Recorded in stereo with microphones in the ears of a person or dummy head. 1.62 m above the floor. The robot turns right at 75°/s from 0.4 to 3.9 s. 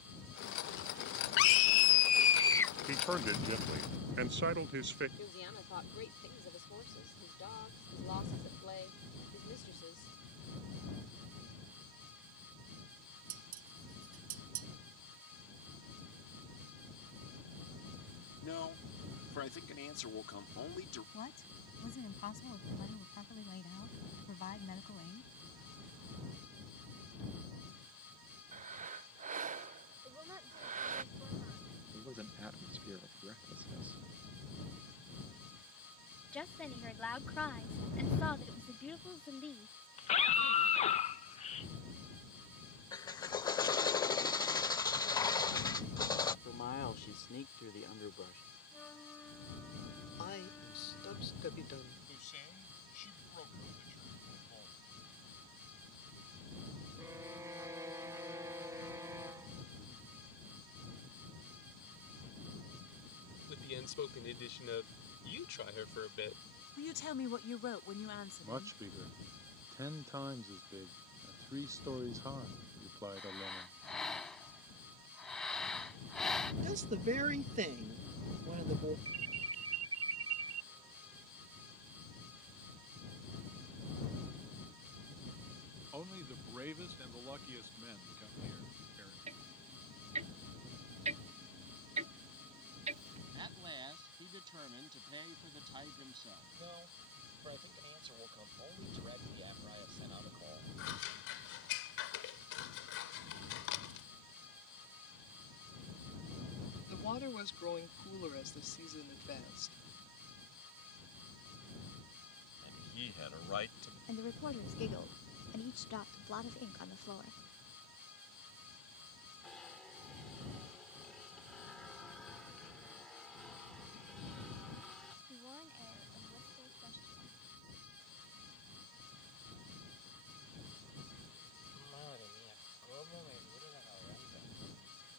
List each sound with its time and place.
1.4 s a scream: 75° left; by 2.8 s straight behind
2.9 s a man speaking: 170° left; by 5.1 s 115° right
5.2 s a woman speaking: 75° left (ahead or behind)
13.3 s dishes clattering: 45° right (ahead or behind)
18.4 s a man speaking: 70° left (ahead or behind)
21.1 s a woman speaking: 45° left (ahead or behind)
28.5 s breathing: 45° right (ahead or behind)
30.0 s a woman speaking: 15° right (ahead or behind)
31.9 s a man speaking: 5° right (ahead or behind)
36.3 s a woman speaking: 5° left (ahead or behind)
40.0 s a scream: 35° left (ahead or behind)
42.9 s a drill: 20° left (ahead or behind)
46.5 s a man speaking: 60° left (ahead or behind)
48.7 s a flute: 10° left (ahead or behind)
50.2 s a man speaking: 55° left (ahead or behind)
52.1 s a man speaking: 45° left (ahead or behind)
57.0 s a violin: 15° right (ahead or behind)
63.5 s a man speaking: 65° left (ahead or behind)
66.8 s a woman speaking: 50° left (ahead or behind)
68.4 s a man speaking: 15° right (ahead or behind)
73.2 s breathing: 5° left (ahead or behind)
76.6 s a woman speaking: 40° right (ahead or behind)
79.0 s an alarm: 85° right
85.9 s a man speaking: 15° right (ahead or behind)
89.3 s ticking: 35° right (ahead or behind)
93.3 s a man speaking: 20° right (ahead or behind)
96.5 s a man speaking: 25° right (ahead or behind)
100.8 s scissors: 70° left (ahead or behind)
106.9 s a woman speaking: 60° left (ahead or behind)
112.6 s a man speaking: 80° left
114.1 s a woman speaking: 85° left
119.4 s a zipper: 5° left (ahead or behind)
125.2 s a woman speaking: 10° right (ahead or behind)
131.8 s a cough: 35° left (ahead or behind)